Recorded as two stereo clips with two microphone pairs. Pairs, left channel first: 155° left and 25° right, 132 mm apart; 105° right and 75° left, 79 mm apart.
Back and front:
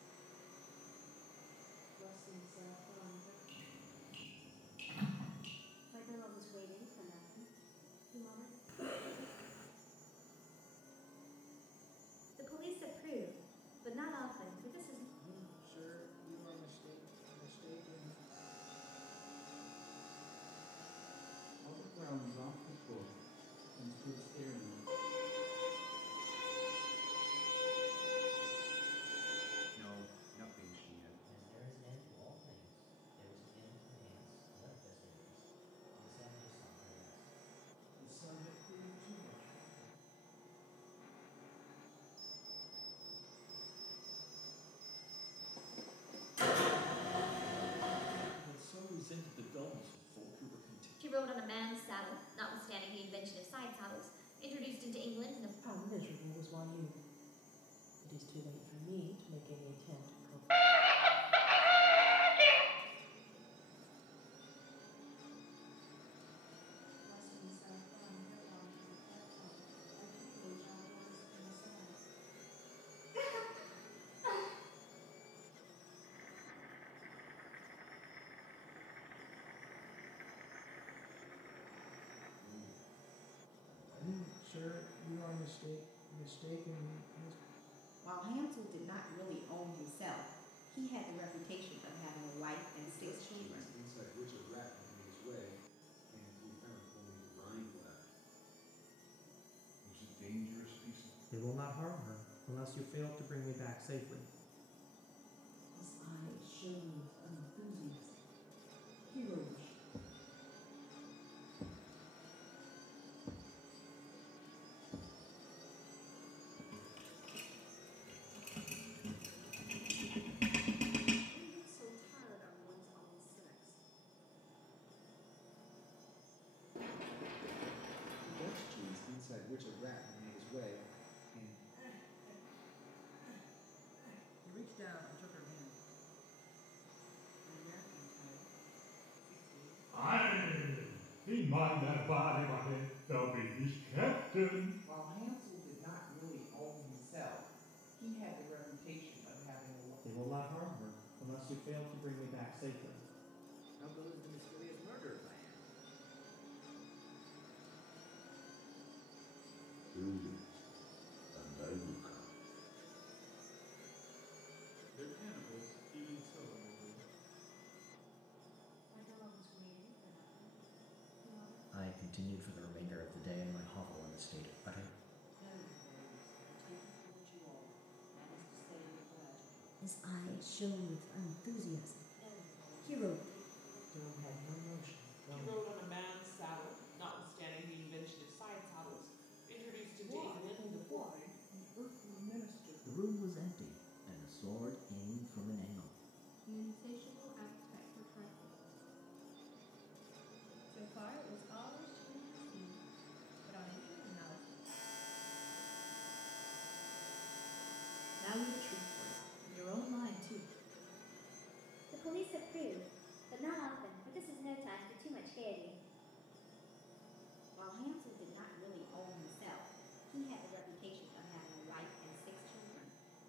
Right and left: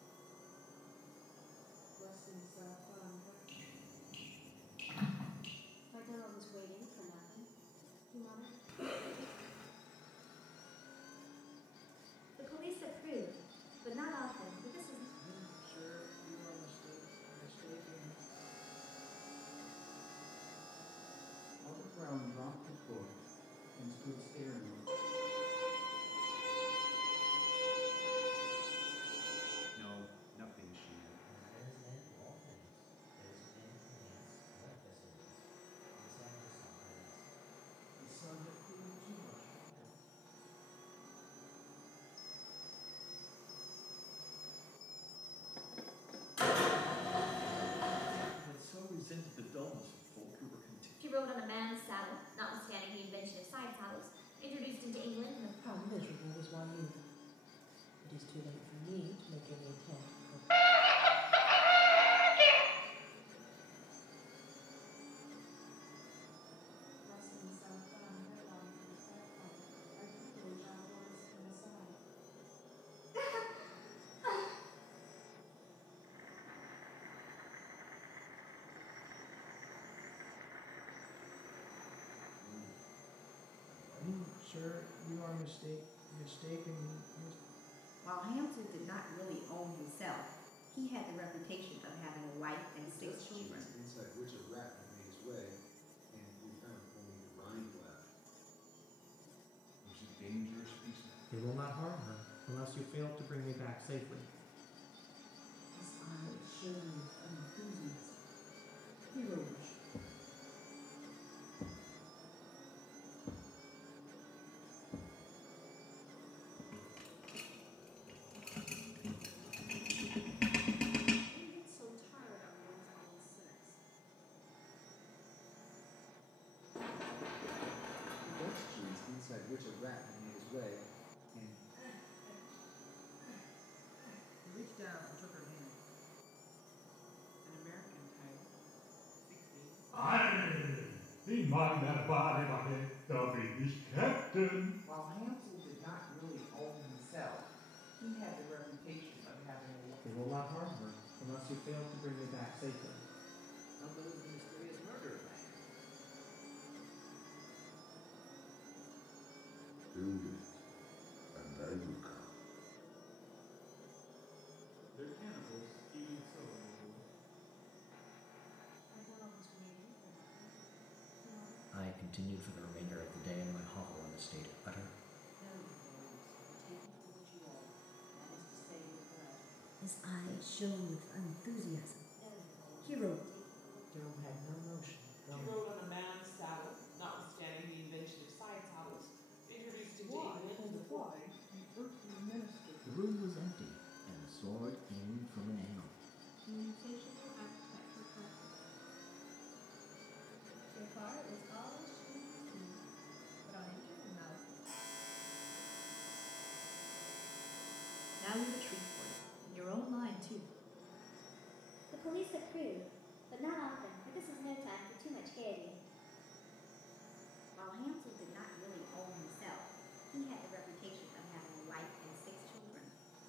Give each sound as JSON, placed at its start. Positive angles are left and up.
{"t": 2.0, "sound": "a woman speaking", "azimuth_deg": -80, "distance_m": 2.5}
{"t": 3.5, "sound": "dripping", "azimuth_deg": -35, "distance_m": 4.5}
{"t": 5.9, "sound": "a woman speaking", "azimuth_deg": -90, "distance_m": 2.5}
{"t": 8.7, "sound": "a cough", "azimuth_deg": 135, "distance_m": 1.1}
{"t": 12.4, "sound": "a woman speaking", "azimuth_deg": 45, "distance_m": 1.5}
{"t": 15.2, "sound": "a man speaking", "azimuth_deg": -50, "distance_m": 1.1}
{"t": 18.3, "sound": "a buzzer", "azimuth_deg": -110, "distance_m": 1.3}
{"t": 21.6, "sound": "a man speaking", "azimuth_deg": -40, "distance_m": 3.0}
{"t": 24.9, "sound": "a violin", "azimuth_deg": -90, "distance_m": 3.0}
{"t": 29.8, "sound": "a man speaking", "azimuth_deg": 20, "distance_m": 1.2}
{"t": 31.2, "sound": "a man speaking", "azimuth_deg": -105, "distance_m": 3.0}
{"t": 38.0, "sound": "a woman speaking", "azimuth_deg": -30, "distance_m": 3.5}
{"t": 42.2, "sound": "an alarm clock", "azimuth_deg": -35, "distance_m": 0.7}
{"t": 46.4, "sound": "a drill", "azimuth_deg": -30, "distance_m": 4.0}
{"t": 48.4, "sound": "a man speaking", "azimuth_deg": -55, "distance_m": 2.0}
{"t": 51.0, "sound": "a woman speaking", "azimuth_deg": 60, "distance_m": 1.5}
{"t": 55.6, "sound": "a woman speaking", "azimuth_deg": -85, "distance_m": 2.5}
{"t": 60.5, "sound": "a scream", "azimuth_deg": -95, "distance_m": 1.5}
{"t": 67.0, "sound": "a woman speaking", "azimuth_deg": -50, "distance_m": 4.0}
{"t": 73.1, "sound": "a gasp", "azimuth_deg": -55, "distance_m": 3.5}
{"t": 76.0, "sound": "boiling", "azimuth_deg": 50, "distance_m": 1.0}
{"t": 82.4, "sound": "a man speaking", "azimuth_deg": -75, "distance_m": 2.5}
{"t": 83.9, "sound": "a man speaking", "azimuth_deg": 150, "distance_m": 1.2}
{"t": 88.0, "sound": "a woman speaking", "azimuth_deg": -55, "distance_m": 2.0}
{"t": 92.9, "sound": "a man speaking", "azimuth_deg": -80, "distance_m": 3.0}
{"t": 99.8, "sound": "a man speaking", "azimuth_deg": -25, "distance_m": 3.0}
{"t": 101.3, "sound": "a man speaking", "azimuth_deg": -160, "distance_m": 1.6}
{"t": 105.8, "sound": "a woman speaking", "azimuth_deg": -60, "distance_m": 3.5}
{"t": 109.9, "sound": "a thud", "azimuth_deg": -90, "distance_m": 0.9}
{"t": 116.7, "sound": "a rattle", "azimuth_deg": -30, "distance_m": 1.0}
{"t": 121.3, "sound": "a woman speaking", "azimuth_deg": -80, "distance_m": 1.8}
{"t": 126.8, "sound": "running footsteps", "azimuth_deg": -20, "distance_m": 1.3}
{"t": 128.2, "sound": "a man speaking", "azimuth_deg": -55, "distance_m": 2.5}
{"t": 131.7, "sound": "crying", "azimuth_deg": -85, "distance_m": 3.5}
{"t": 134.4, "sound": "a man speaking", "azimuth_deg": 110, "distance_m": 1.2}
{"t": 137.4, "sound": "a woman speaking", "azimuth_deg": -50, "distance_m": 1.8}
{"t": 139.9, "sound": "singing", "azimuth_deg": -70, "distance_m": 2.5}
{"t": 144.8, "sound": "a woman speaking", "azimuth_deg": -65, "distance_m": 4.0}
{"t": 150.0, "sound": "a man speaking", "azimuth_deg": -55, "distance_m": 1.7}
{"t": 153.8, "sound": "a man speaking", "azimuth_deg": -85, "distance_m": 1.5}
{"t": 159.9, "sound": "a man speaking", "azimuth_deg": -20, "distance_m": 1.5}
{"t": 164.9, "sound": "a man speaking", "azimuth_deg": -110, "distance_m": 1.8}
{"t": 168.8, "sound": "a woman speaking", "azimuth_deg": -85, "distance_m": 2.5}
{"t": 171.7, "sound": "a man speaking", "azimuth_deg": -155, "distance_m": 1.3}
{"t": 175.4, "sound": "a woman speaking", "azimuth_deg": 0, "distance_m": 2.0}
{"t": 179.8, "sound": "a woman speaking", "azimuth_deg": -155, "distance_m": 1.5}
{"t": 182.2, "sound": "a woman speaking", "azimuth_deg": -130, "distance_m": 2.5}
{"t": 183.9, "sound": "a woman speaking", "azimuth_deg": -85, "distance_m": 2.5}
{"t": 185.3, "sound": "a woman speaking", "azimuth_deg": -135, "distance_m": 2.5}
{"t": 190.0, "sound": "a woman speaking", "azimuth_deg": -60, "distance_m": 4.0}
{"t": 192.8, "sound": "a man speaking", "azimuth_deg": 145, "distance_m": 1.2}
{"t": 196.5, "sound": "a woman speaking", "azimuth_deg": 180, "distance_m": 1.4}
{"t": 200.7, "sound": "a woman speaking", "azimuth_deg": -135, "distance_m": 1.9}
{"t": 204.7, "sound": "a buzzer", "azimuth_deg": -20, "distance_m": 1.3}
{"t": 208.2, "sound": "a woman speaking", "azimuth_deg": 0, "distance_m": 1.4}
{"t": 211.9, "sound": "a woman speaking", "azimuth_deg": -95, "distance_m": 3.0}
{"t": 217.5, "sound": "a woman speaking", "azimuth_deg": -30, "distance_m": 2.0}